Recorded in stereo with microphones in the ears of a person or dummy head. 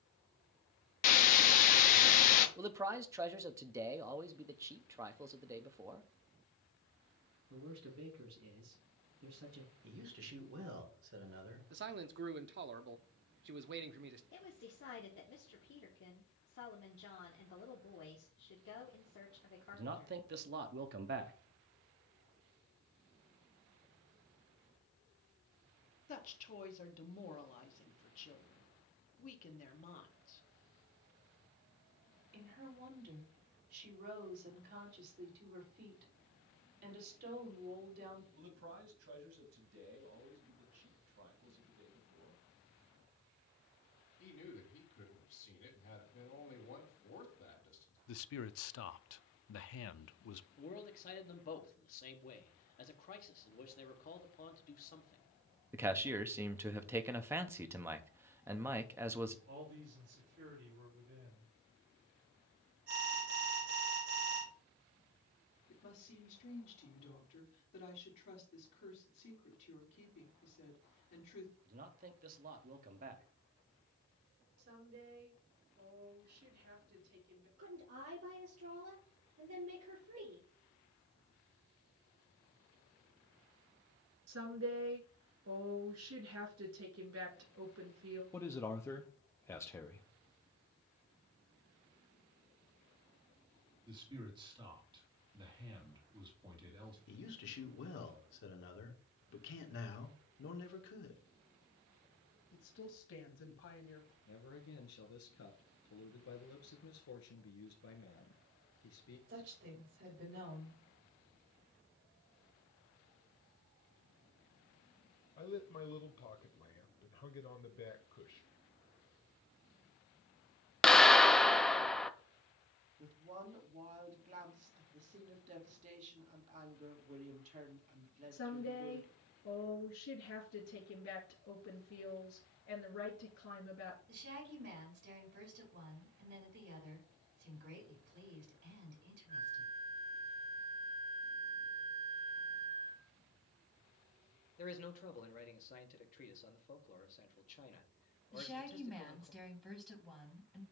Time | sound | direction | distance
1.0 | a hiss | 45° left (ahead or behind) | 0.9 m
2.6 | a man speaking | 20° right (ahead or behind) | 0.8 m
7.5 | a man speaking | 90° right | 3 m
9.8 | a man speaking | 75° right (ahead or behind) | 2 m
11.7 | a man speaking | 60° right (ahead or behind) | 0.7 m
14.3 | a woman speaking | 60° left (ahead or behind) | 1.2 m
19.7 | a man speaking | 60° right (ahead or behind) | 0.8 m
26.1 | a woman speaking | 45° left (ahead or behind) | 1.5 m
32.3 | a woman speaking | 55° right (ahead or behind) | 3 m
38.3 | a man speaking | 80° right | 2.0 m
44.2 | a man speaking | 65° left (ahead or behind) | 3 m
48.1 | a man speaking | 80° left | 0.5 m
50.6 | a man speaking | 50° left (ahead or behind) | 1.5 m
55.7 | a man speaking | 15° right (ahead or behind) | 0.8 m
59.5 | a man speaking | 65° right (ahead or behind) | 3.5 m
62.9 | an alarm | 80° right | 3 m
65.7 | a woman speaking | 60° left (ahead or behind) | 3 m
71.7 | a man speaking | 50° right (ahead or behind) | 1.4 m
74.6 | a woman speaking | 60° right (ahead or behind) | 3 m
77.6 | a woman speaking | 90° right | 5 m
84.3 | a woman speaking | 85° right | 3 m
88.3 | a man speaking | 15° left (ahead or behind) | 0.7 m
93.8 | a man speaking | 25° right (ahead or behind) | 2 m
97.1 | a man speaking | 65° left (ahead or behind) | 1.9 m
102.5 | a woman speaking | 75° left (ahead or behind) | 2 m
104.2 | a man speaking | 75° left (ahead or behind) | 2 m
109.3 | a woman speaking | 65° right (ahead or behind) | 4.5 m
115.4 | a man speaking | 40° left (ahead or behind) | 0.7 m
120.8 | a clap | centre (ahead or behind) | 0.6 m
123.0 | a woman speaking | 45° right (ahead or behind) | 2.5 m
128.3 | a woman speaking | 75° left (ahead or behind) | 2.5 m
134.1 | a woman speaking | 65° right (ahead or behind) | 4.5 m
139.3 | a flute | 75° right (ahead or behind) | 5 m
144.6 | a man speaking | 40° left (ahead or behind) | 1.5 m
148.3 | a woman speaking | centre (ahead or behind) | 2 m